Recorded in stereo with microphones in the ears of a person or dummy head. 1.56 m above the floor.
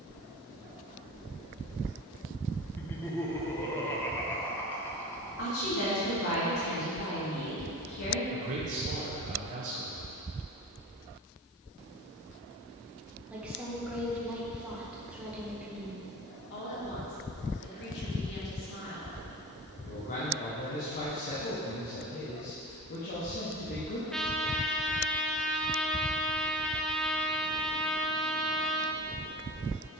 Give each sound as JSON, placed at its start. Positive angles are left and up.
{"t": 2.8, "sound": "laughter", "side_deg": 10, "distance_m": 1.2}
{"t": 5.4, "sound": "a woman speaking", "side_deg": 70, "distance_m": 2.5}
{"t": 8.3, "sound": "a man speaking", "side_deg": -40, "distance_m": 1.0}
{"t": 13.3, "sound": "a woman speaking", "side_deg": -10, "distance_m": 1.5}
{"t": 16.5, "sound": "a woman speaking", "side_deg": 55, "distance_m": 2.5}
{"t": 19.8, "sound": "a man speaking", "side_deg": 45, "distance_m": 1.2}
{"t": 24.1, "sound": "a trumpet", "side_deg": 0, "distance_m": 0.6}